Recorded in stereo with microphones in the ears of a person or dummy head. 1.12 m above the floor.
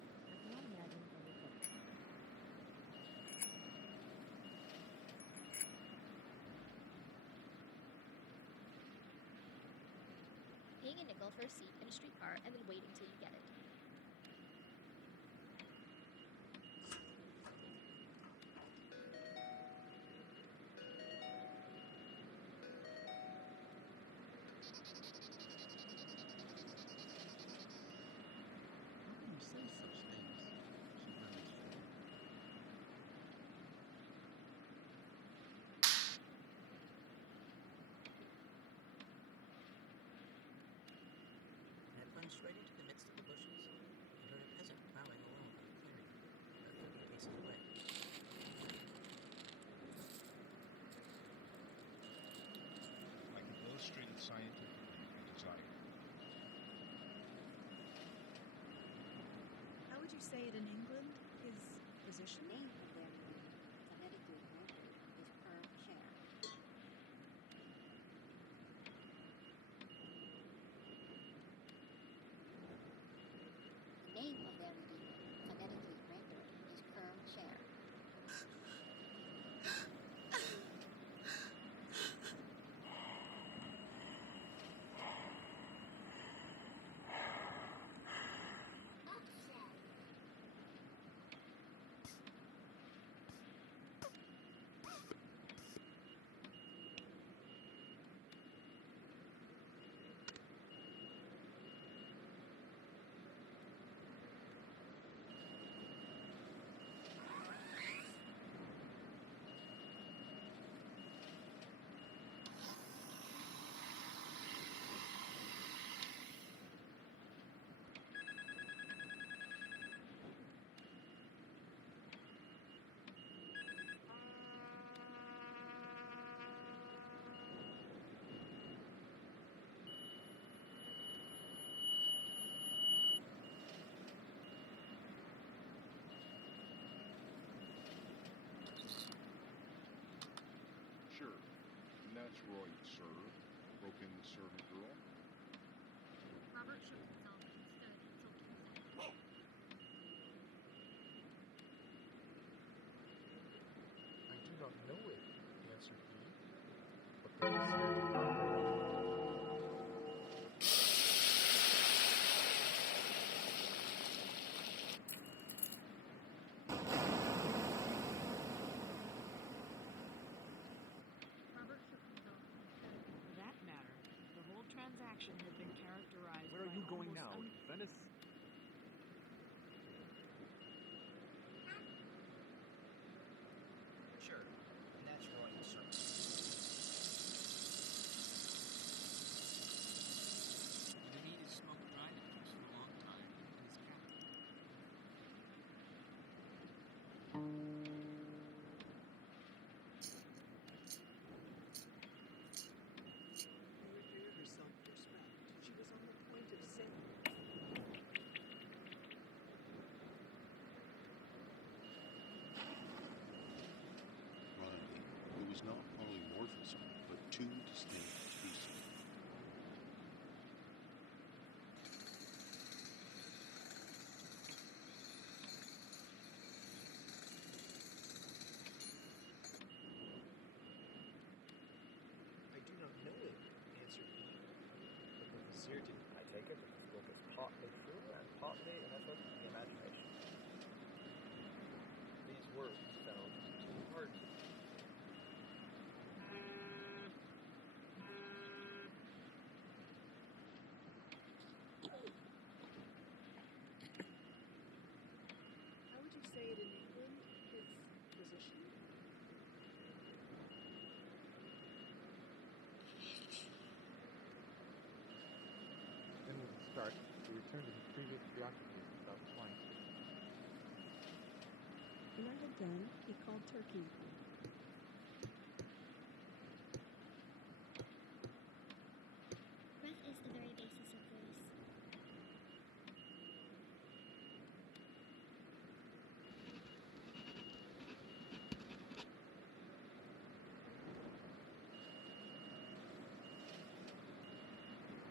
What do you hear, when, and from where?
0.3 s a woman speaking: 15° right (ahead or behind)
1.6 s a bicycle bell: 15° left (ahead or behind)
6.3 s an explosion: 15° right (ahead or behind)
10.8 s a woman speaking: 55° left (ahead or behind)
16.8 s a cupboard door: 80° left
18.9 s a ringtone: 80° left
24.6 s a squeak: 55° right (ahead or behind)
29.1 s a man speaking: 75° right (ahead or behind)
35.8 s a clap: 75° right (ahead or behind)
41.9 s a man speaking: 70° right (ahead or behind)
47.8 s a dropped coin: 35° right (ahead or behind)
53.3 s a man speaking: 60° left (ahead or behind)
59.9 s a woman speaking: 65° left (ahead or behind)
62.4 s a woman speaking: 55° left (ahead or behind)
66.4 s a cowbell: 60° left (ahead or behind)
74.0 s a woman speaking: 25° left (ahead or behind)
78.3 s crying: 85° right
82.8 s breathing: 15° left (ahead or behind)
89.1 s a child speaking: 25° left (ahead or behind)
92.0 s a pop: 70° left (ahead or behind)
97.0 s tapping: 35° right (ahead or behind)
100.3 s snoring: 75° right (ahead or behind)
107.2 s a zipper: 45° right (ahead or behind)
112.5 s a blender: 60° right (ahead or behind)
118.1 s a phone ringing: 80° left
124.1 s a trumpet: 85° left
129.9 s an explosion: 45° left (ahead or behind)
138.7 s a squeak: 65° right (ahead or behind)
141.1 s a man speaking: 5° left (ahead or behind)
146.5 s a woman speaking: 80° right
148.9 s a dog barking: 30° right (ahead or behind)
154.3 s a man speaking: 25° left (ahead or behind)
157.4 s a bell: 15° left (ahead or behind)
160.6 s boiling: 50° left (ahead or behind)
165.1 s keys jangling: 15° left (ahead or behind)
166.7 s an explosion: 20° right (ahead or behind)
171.5 s a woman speaking: 70° left (ahead or behind)
173.3 s a woman speaking: 10° right (ahead or behind)
176.5 s a man speaking: 15° left (ahead or behind)
181.7 s a child speaking: 55° left (ahead or behind)
184.2 s a man speaking: 85° right
185.9 s frying: 80° right
191.0 s a man speaking: 60° right (ahead or behind)
194.1 s a bicycle bell: 55° left (ahead or behind)
197.3 s a guitar: 5° left (ahead or behind)
200.0 s a dropped coin: 60° right (ahead or behind)
203.8 s a woman speaking: 75° left (ahead or behind)
207.2 s a crack: 40° left (ahead or behind)
212.5 s a zipper: 20° right (ahead or behind)
214.6 s a man speaking: 60° left (ahead or behind)
217.9 s breaking glass: 60° right (ahead or behind)
221.8 s hammering: 75° left (ahead or behind)
232.5 s a man speaking: 55° left (ahead or behind)
236.1 s a man speaking: 10° left (ahead or behind)
242.2 s a man speaking: 5° left (ahead or behind)
246.2 s a phone buzzing: 10° left (ahead or behind)
251.4 s running footsteps: 45° right (ahead or behind); by 254.2 s 15° left (ahead or behind)
255.9 s a woman speaking: 45° left (ahead or behind)
262.8 s a sneeze: 35° left (ahead or behind)
266.3 s a man speaking: 20° right (ahead or behind)
272.2 s a woman speaking: 60° left (ahead or behind)
274.4 s a thud: 75° right (ahead or behind)
279.8 s a woman speaking: 35° left (ahead or behind)
286.3 s writing: centre (ahead or behind)